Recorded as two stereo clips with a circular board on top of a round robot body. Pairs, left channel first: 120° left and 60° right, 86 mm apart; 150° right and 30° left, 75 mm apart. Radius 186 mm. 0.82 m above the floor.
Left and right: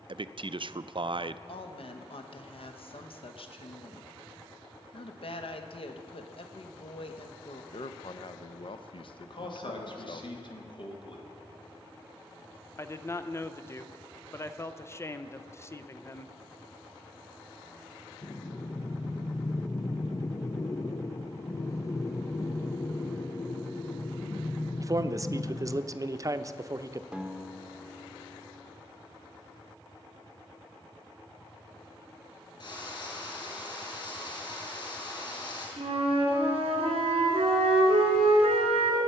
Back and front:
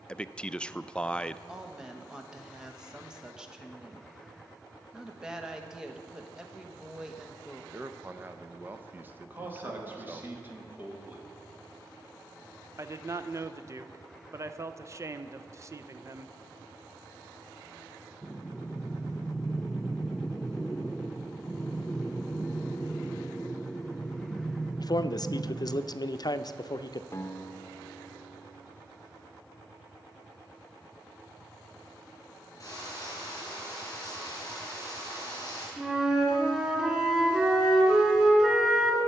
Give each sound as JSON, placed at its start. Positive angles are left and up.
{"t": 0.1, "sound": "a man speaking", "azimuth_deg": -70, "distance_m": 0.5}
{"t": 1.5, "sound": "a woman speaking", "azimuth_deg": 115, "distance_m": 1.2}
{"t": 7.7, "sound": "a man speaking", "azimuth_deg": 95, "distance_m": 0.8}
{"t": 9.3, "sound": "a man speaking", "azimuth_deg": 95, "distance_m": 2.0}
{"t": 12.8, "sound": "a man speaking", "azimuth_deg": 65, "distance_m": 0.8}
{"t": 18.2, "sound": "breathing", "azimuth_deg": 130, "distance_m": 0.7}
{"t": 24.8, "sound": "a man speaking", "azimuth_deg": -115, "distance_m": 0.6}
{"t": 27.1, "sound": "a guitar", "azimuth_deg": -135, "distance_m": 1.1}
{"t": 32.6, "sound": "frying", "azimuth_deg": 160, "distance_m": 4.0}
{"t": 35.8, "sound": "a flute", "azimuth_deg": -50, "distance_m": 2.5}